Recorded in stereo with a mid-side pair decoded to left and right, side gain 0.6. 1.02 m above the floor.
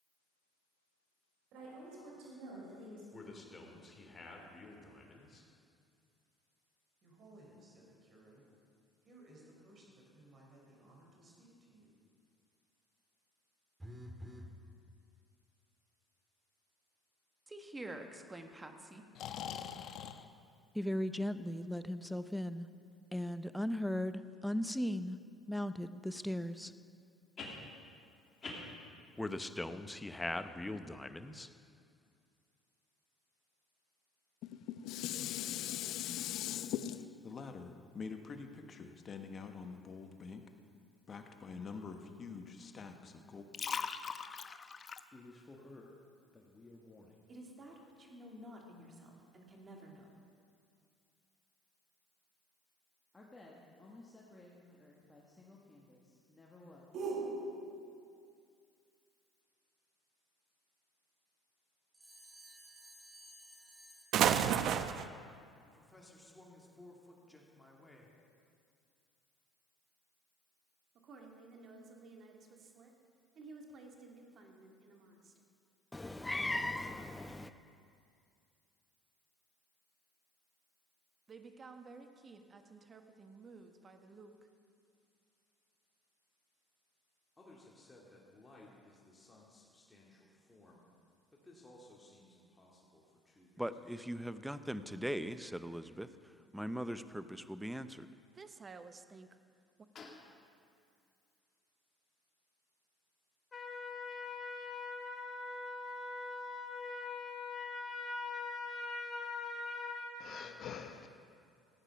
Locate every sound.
1.5 s a woman speaking: 65° right, 4.5 m; by 3.0 s 80° right, 6 m
3.1 s a man speaking: 20° left, 3 m
7.0 s a woman speaking: 40° right, 5 m
13.8 s a phone buzzing: 15° right, 1.4 m
17.5 s a woman speaking: 20° right, 1.3 m
19.1 s snoring: 55° left, 0.8 m
20.8 s a woman speaking: straight ahead, 0.5 m
27.4 s a whoosh: 35° left, 3 m
29.2 s a man speaking: 5° left, 0.7 m
34.4 s dishes clattering: 65° left, 0.6 m
37.2 s a man speaking: 35° left, 1.4 m
43.5 s a splash: 35° left, 0.6 m
45.1 s a man speaking: 15° left, 1.4 m
47.3 s a woman speaking: 35° right, 2.5 m
53.1 s a woman speaking: 15° left, 1.6 m
56.9 s a shout: 55° right, 1.9 m
61.9 s a bell: 25° right, 4.5 m
64.1 s an explosion: 60° right, 0.6 m
65.7 s a man speaking: 5° left, 2.5 m
71.0 s a woman speaking: 50° right, 2 m
75.9 s a cat meowing: 10° left, 0.6 m
81.3 s a woman speaking: 35° right, 1.2 m
87.4 s a man speaking: 15° left, 2 m
93.6 s a man speaking: 5° right, 0.6 m
98.3 s a woman speaking: 30° right, 0.8 m
100.0 s a gunshot: 35° left, 1.8 m
103.5 s a trumpet: 25° left, 4 m
110.2 s breathing: 45° left, 1.0 m